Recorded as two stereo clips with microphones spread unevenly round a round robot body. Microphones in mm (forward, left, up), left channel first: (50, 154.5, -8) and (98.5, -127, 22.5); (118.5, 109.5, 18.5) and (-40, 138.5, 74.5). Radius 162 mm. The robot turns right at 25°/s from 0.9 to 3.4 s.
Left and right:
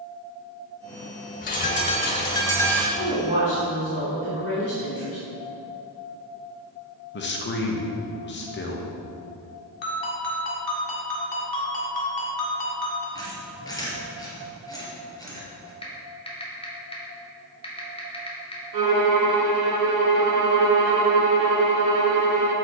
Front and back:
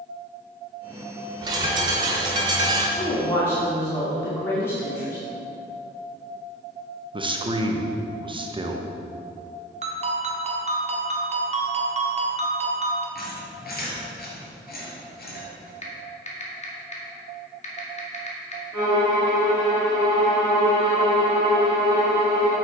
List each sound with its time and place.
1.4 s a bird: 155° left, 0.7 m; by 2.9 s 170° right, 0.7 m
3.0 s a woman speaking: 50° left, 2.5 m; by 5.2 s 60° left, 2.5 m
7.1 s a man speaking: 100° left, 1.1 m
9.8 s a ringtone: 120° left, 1.7 m
13.2 s a squeak: 20° left, 2.5 m
15.8 s typing on a keyboard: 30° left, 2 m
18.7 s a violin: 115° right, 1.3 m